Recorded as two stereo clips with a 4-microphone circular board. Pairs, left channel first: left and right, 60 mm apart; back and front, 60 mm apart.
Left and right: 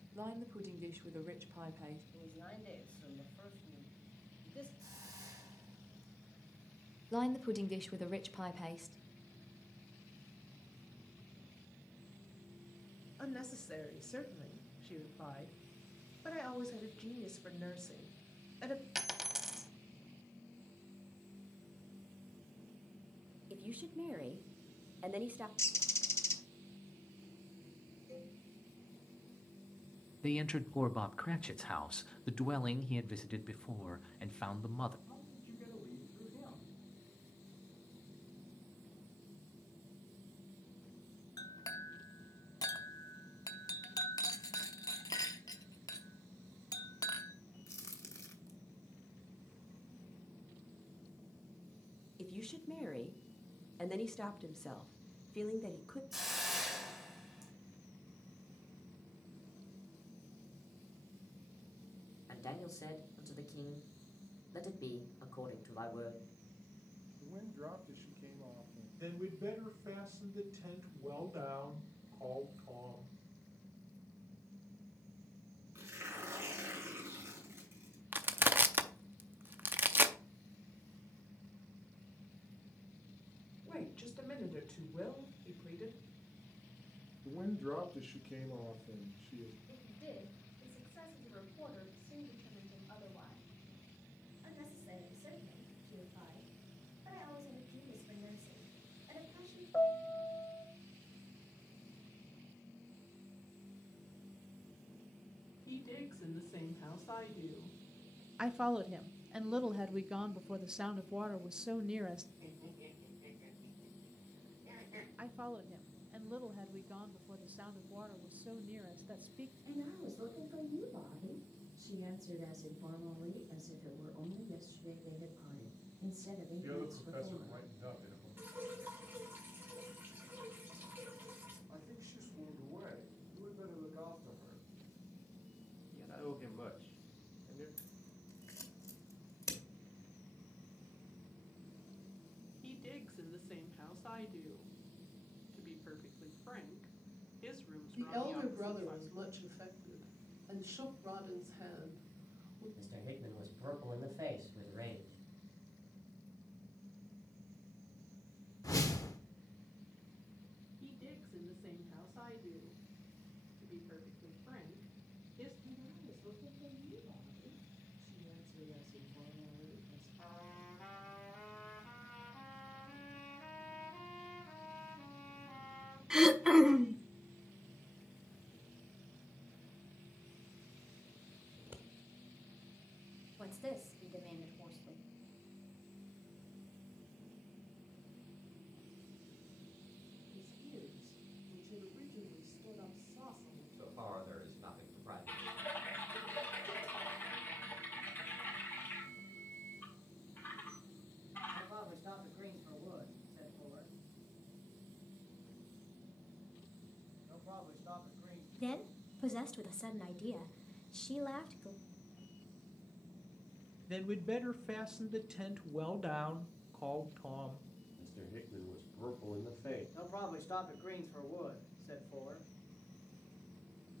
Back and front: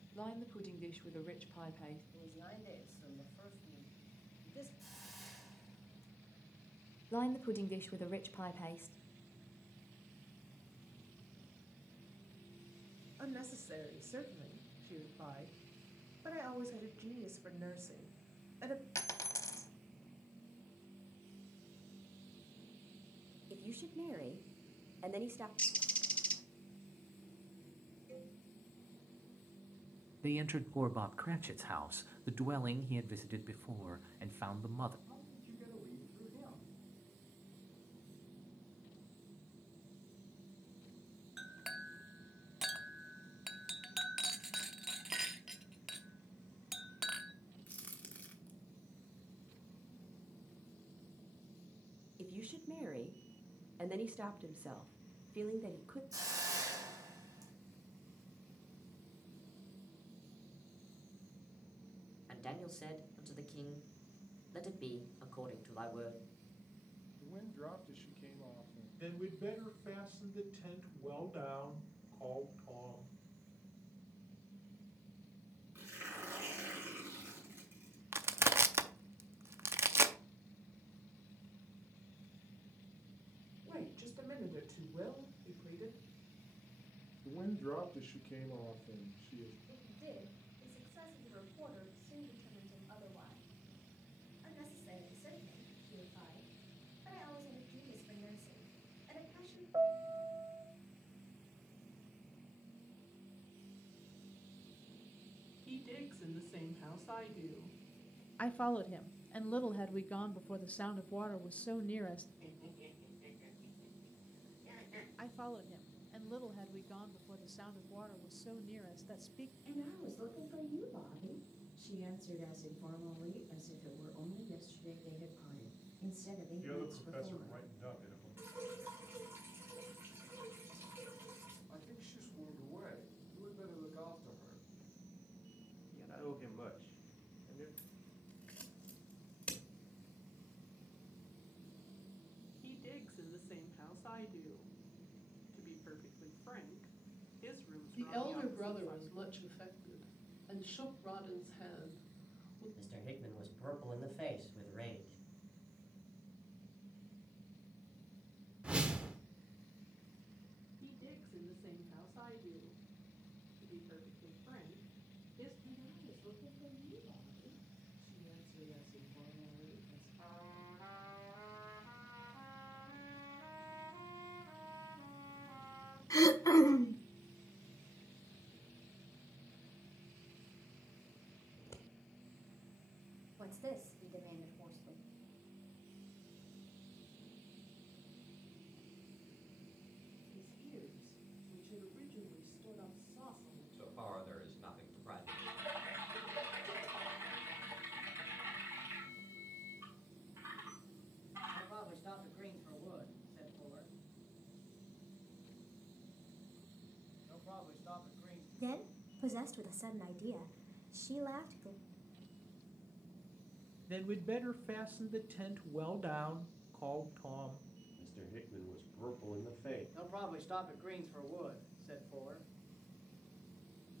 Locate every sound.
0.1 s a woman speaking: 120° right, 0.9 m
2.1 s a man speaking: 150° left, 1.4 m
4.8 s a hiss: 90° right, 1.5 m
7.1 s a woman speaking: 175° left, 0.6 m
13.2 s a woman speaking: 15° left, 1.1 m
18.9 s a dropped coin: 175° right, 0.8 m
23.5 s a woman speaking: 35° right, 0.6 m
25.6 s a bird: 115° left, 0.6 m
28.1 s a cowbell: 60° right, 2 m
30.2 s a man speaking: 20° left, 0.5 m
35.1 s a man speaking: 40° left, 3 m
41.4 s a clink: 85° left, 0.6 m
47.7 s a crack: 120° left, 1.2 m
52.2 s a woman speaking: 25° left, 0.8 m
56.1 s a hiss: 5° right, 1.9 m
62.3 s a man speaking: 100° left, 1.6 m
67.2 s a man speaking: 105° right, 0.9 m
69.0 s a man speaking: 65° right, 3 m
75.8 s tearing paper: 50° right, 4.5 m
78.1 s crushing: 40° right, 0.5 m
83.7 s a woman speaking: 15° left, 2.5 m
87.2 s a man speaking: straight behind, 1.1 m
89.7 s a woman speaking: 40° left, 3 m
94.4 s a woman speaking: 90° right, 4 m
99.7 s a piano: 25° left, 1.2 m
105.7 s a woman speaking: 95° left, 2.5 m
108.4 s a woman speaking: 155° right, 0.5 m
112.4 s laughter: 80° right, 4.5 m
115.2 s a woman speaking: 100° right, 0.5 m
119.7 s a woman speaking: 90° right, 4.5 m
126.6 s a man speaking: 95° right, 3.5 m
128.4 s dripping: 45° right, 1.8 m
131.7 s a man speaking: 80° right, 3.5 m
135.9 s a man speaking: 125° left, 1.1 m
137.8 s scissors: 110° left, 2.5 m
142.6 s a woman speaking: 155° left, 1.2 m
148.0 s a woman speaking: 115° right, 2 m
152.8 s a man speaking: 95° right, 3.5 m
158.6 s a whoosh: 70° left, 0.8 m
160.8 s a woman speaking: 30° right, 2.5 m
165.6 s a woman speaking: 60° right, 5 m
170.2 s a trumpet: 5° left, 3 m
176.1 s throat clearing: 170° right, 0.6 m
181.6 s scissors: 140° right, 1.1 m
183.4 s a woman speaking: 5° right, 1.6 m
190.3 s a woman speaking: 65° right, 3.5 m
193.7 s a man speaking: 85° right, 3.5 m
195.3 s typing on a keyboard: 35° left, 3 m
201.5 s a man speaking: 95° right, 4.5 m
207.3 s a man speaking: 90° right, 4 m
208.6 s a woman speaking: 15° left, 0.9 m
213.9 s a man speaking: 20° right, 0.6 m
218.0 s a man speaking: 125° left, 1.3 m
219.9 s a man speaking: 70° left, 1.7 m